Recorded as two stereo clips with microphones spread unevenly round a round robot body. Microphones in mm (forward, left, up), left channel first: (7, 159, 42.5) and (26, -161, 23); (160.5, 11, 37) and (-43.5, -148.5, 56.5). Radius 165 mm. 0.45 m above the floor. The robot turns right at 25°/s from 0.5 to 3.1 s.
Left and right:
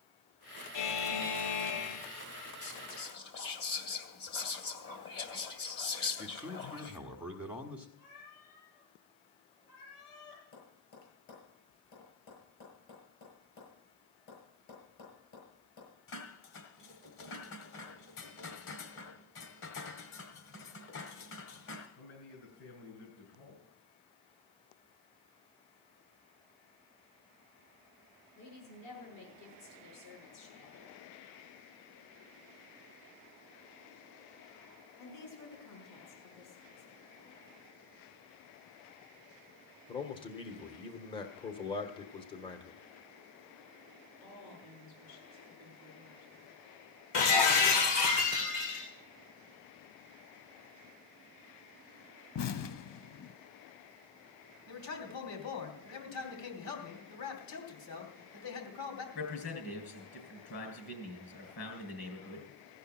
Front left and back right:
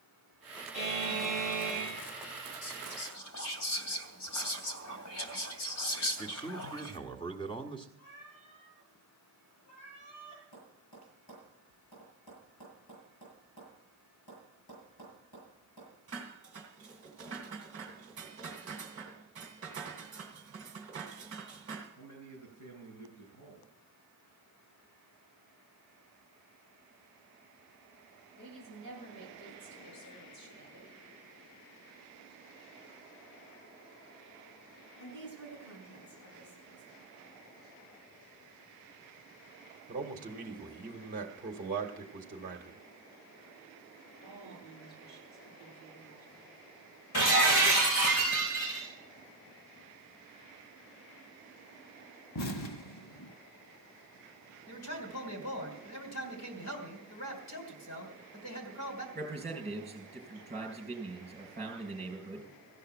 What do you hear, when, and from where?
0.7 s a buzzer: 55° left, 4.5 m; by 2.0 s 85° left, 4.5 m
2.6 s whispering: 35° left, 2.5 m; by 7.0 s 45° left, 2.5 m
6.2 s a man speaking: 10° right, 1.6 m
8.0 s a cat meowing: 75° left, 6.5 m
10.5 s tapping: 60° left, 8.5 m
16.1 s dishes clattering: 150° left, 2.5 m
22.0 s a man speaking: 50° left, 6 m
28.4 s a woman speaking: 65° left, 7 m
35.0 s a woman speaking: 75° left, 5 m
39.9 s a man speaking: 165° left, 1.1 m
44.2 s a woman speaking: 85° left, 7.5 m
47.1 s breaking glass: 55° left, 4.5 m
52.4 s an explosion: 50° left, 0.9 m
54.7 s a man speaking: 55° left, 3 m
59.1 s a man speaking: 150° left, 4 m